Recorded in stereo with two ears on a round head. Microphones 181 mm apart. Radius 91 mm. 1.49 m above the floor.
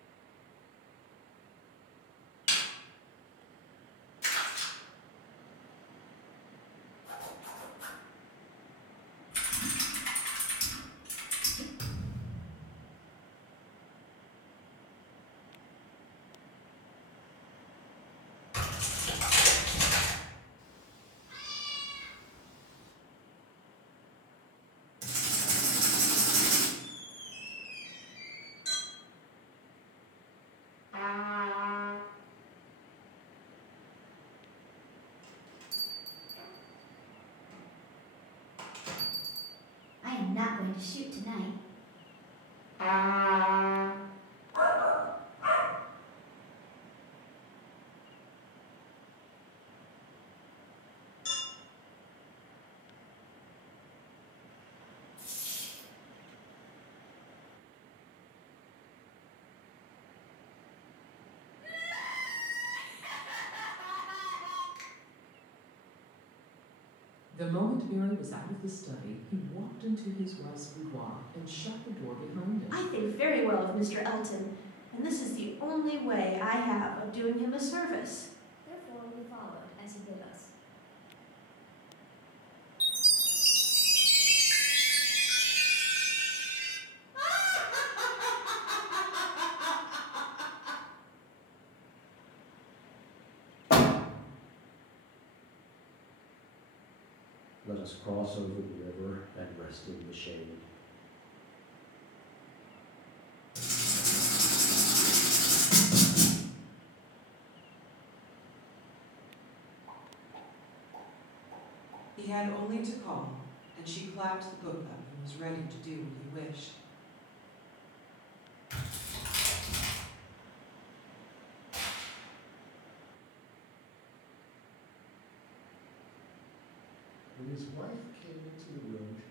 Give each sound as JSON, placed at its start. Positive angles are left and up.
{"t": 2.5, "sound": "a snare drum", "side_deg": 40, "distance_m": 0.8}
{"t": 4.2, "sound": "crumpling", "side_deg": 35, "distance_m": 0.9}
{"t": 7.0, "sound": "a zipper", "side_deg": 60, "distance_m": 1.1}
{"t": 9.3, "sound": "typing on a keyboard", "side_deg": 35, "distance_m": 1.6}
{"t": 11.8, "sound": "a thud", "side_deg": 25, "distance_m": 1.6}
{"t": 18.5, "sound": "tearing paper", "side_deg": 35, "distance_m": 1.4}
{"t": 20.6, "sound": "a cat meowing", "side_deg": -5, "distance_m": 1.1}
{"t": 25.0, "sound": "writing", "side_deg": -60, "distance_m": 0.7}
{"t": 26.8, "sound": "a squeak", "side_deg": 30, "distance_m": 0.5}
{"t": 28.6, "sound": "a clink", "side_deg": 35, "distance_m": 1.1}
{"t": 30.9, "sound": "a trumpet", "side_deg": 65, "distance_m": 1.0}
{"t": 35.2, "sound": "a bell", "side_deg": -25, "distance_m": 0.5}
{"t": 40.0, "sound": "a woman speaking", "side_deg": -20, "distance_m": 0.6}
{"t": 42.8, "sound": "a trumpet", "side_deg": 50, "distance_m": 0.7}
{"t": 44.5, "sound": "a shout", "side_deg": 75, "distance_m": 0.7}
{"t": 51.2, "sound": "a clink", "side_deg": 40, "distance_m": 0.7}
{"t": 55.2, "sound": "a dropped coin", "side_deg": 30, "distance_m": 1.1}
{"t": 61.6, "sound": "crying", "side_deg": -5, "distance_m": 0.5}
{"t": 64.8, "sound": "a finger snap", "side_deg": 0, "distance_m": 0.7}
{"t": 67.3, "sound": "a woman speaking", "side_deg": -70, "distance_m": 0.9}
{"t": 72.7, "sound": "a woman speaking", "side_deg": 75, "distance_m": 0.6}
{"t": 78.7, "sound": "a woman speaking", "side_deg": 15, "distance_m": 0.6}
{"t": 82.8, "sound": "a chime", "side_deg": -10, "distance_m": 0.6}
{"t": 87.1, "sound": "laughter", "side_deg": 30, "distance_m": 0.5}
{"t": 93.7, "sound": "a door slam", "side_deg": 50, "distance_m": 0.6}
{"t": 97.6, "sound": "a man speaking", "side_deg": 75, "distance_m": 0.8}
{"t": 103.5, "sound": "writing", "side_deg": 25, "distance_m": 1.3}
{"t": 109.9, "sound": "a pop", "side_deg": -65, "distance_m": 0.9}
{"t": 112.2, "sound": "a woman speaking", "side_deg": 25, "distance_m": 0.7}
{"t": 118.7, "sound": "tearing paper", "side_deg": 40, "distance_m": 0.7}
{"t": 121.7, "sound": "a gunshot", "side_deg": -35, "distance_m": 1.4}
{"t": 127.3, "sound": "a man speaking", "side_deg": 70, "distance_m": 1.0}